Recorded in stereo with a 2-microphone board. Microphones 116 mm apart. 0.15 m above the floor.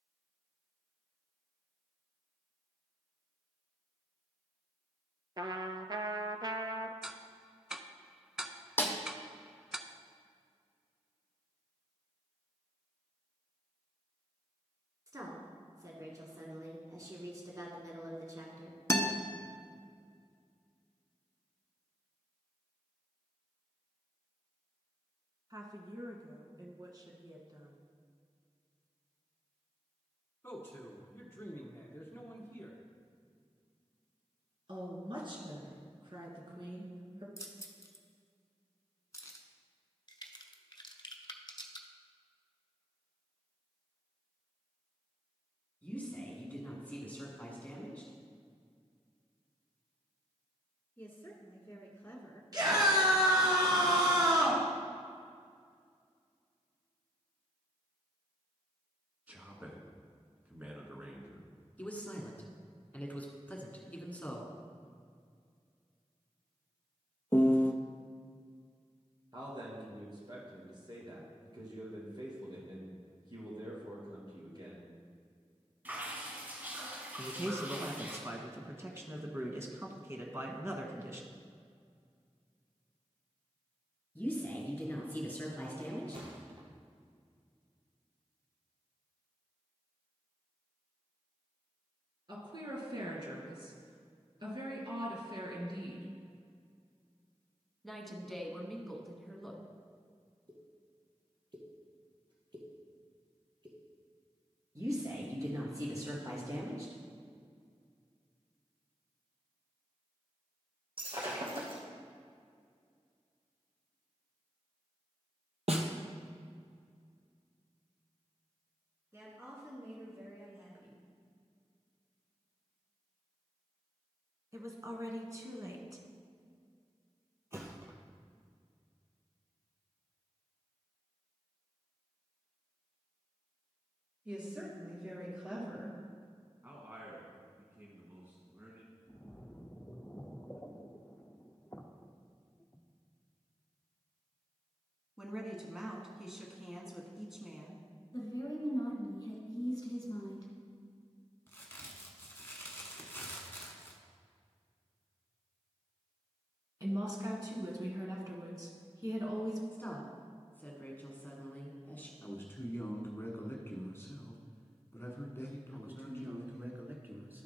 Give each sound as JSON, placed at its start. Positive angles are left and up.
{"t": 5.4, "sound": "a trumpet", "side_deg": -40, "distance_m": 0.5}
{"t": 7.0, "sound": "ticking", "side_deg": -5, "distance_m": 0.5}
{"t": 8.8, "sound": "a snare drum", "side_deg": 20, "distance_m": 1.0}
{"t": 15.1, "sound": "a woman speaking", "side_deg": -30, "distance_m": 1.9}
{"t": 18.9, "sound": "a guitar", "side_deg": 25, "distance_m": 0.7}
{"t": 25.5, "sound": "a woman speaking", "side_deg": -35, "distance_m": 1.3}
{"t": 30.4, "sound": "a man speaking", "side_deg": 25, "distance_m": 1.1}
{"t": 34.7, "sound": "a woman speaking", "side_deg": -45, "distance_m": 2.0}
{"t": 37.4, "sound": "keys jangling", "side_deg": 30, "distance_m": 1.0}
{"t": 40.1, "sound": "a crack", "side_deg": 40, "distance_m": 0.8}
{"t": 45.8, "sound": "a woman speaking", "side_deg": 15, "distance_m": 1.7}
{"t": 51.0, "sound": "a woman speaking", "side_deg": 20, "distance_m": 1.4}
{"t": 52.5, "sound": "a scream", "side_deg": -35, "distance_m": 2.0}
{"t": 59.3, "sound": "a man speaking", "side_deg": -10, "distance_m": 1.5}
{"t": 61.8, "sound": "a man speaking", "side_deg": 15, "distance_m": 1.2}
{"t": 67.3, "sound": "a piano", "side_deg": 20, "distance_m": 0.7}
{"t": 69.3, "sound": "a man speaking", "side_deg": -40, "distance_m": 3.0}
{"t": 75.8, "sound": "dripping", "side_deg": -15, "distance_m": 2.0}
{"t": 77.2, "sound": "a man speaking", "side_deg": -25, "distance_m": 1.2}
{"t": 84.2, "sound": "a woman speaking", "side_deg": 15, "distance_m": 2.0}
{"t": 86.1, "sound": "a thud", "side_deg": -45, "distance_m": 1.5}
{"t": 92.3, "sound": "a woman speaking", "side_deg": -45, "distance_m": 3.0}
{"t": 97.8, "sound": "a woman speaking", "side_deg": 0, "distance_m": 1.0}
{"t": 100.5, "sound": "a pop", "side_deg": -40, "distance_m": 2.0}
{"t": 104.8, "sound": "a woman speaking", "side_deg": -30, "distance_m": 2.5}
{"t": 111.0, "sound": "breaking glass", "side_deg": -45, "distance_m": 2.5}
{"t": 115.7, "sound": "a snare drum", "side_deg": -70, "distance_m": 1.1}
{"t": 119.1, "sound": "a woman speaking", "side_deg": -25, "distance_m": 2.0}
{"t": 124.5, "sound": "a woman speaking", "side_deg": -30, "distance_m": 1.2}
{"t": 127.5, "sound": "a thud", "side_deg": -25, "distance_m": 1.1}
{"t": 134.2, "sound": "a woman speaking", "side_deg": -10, "distance_m": 3.0}
{"t": 136.6, "sound": "a man speaking", "side_deg": -20, "distance_m": 1.3}
{"t": 139.1, "sound": "a splash", "side_deg": 20, "distance_m": 1.1}
{"t": 145.2, "sound": "a woman speaking", "side_deg": -5, "distance_m": 1.4}
{"t": 148.1, "sound": "a woman speaking", "side_deg": 35, "distance_m": 1.3}
{"t": 151.5, "sound": "a crack", "side_deg": 20, "distance_m": 1.2}
{"t": 156.8, "sound": "a woman speaking", "side_deg": -30, "distance_m": 1.6}
{"t": 159.7, "sound": "a woman speaking", "side_deg": 15, "distance_m": 1.4}
{"t": 162.2, "sound": "a man speaking", "side_deg": 20, "distance_m": 1.1}
{"t": 165.7, "sound": "a man speaking", "side_deg": -20, "distance_m": 1.4}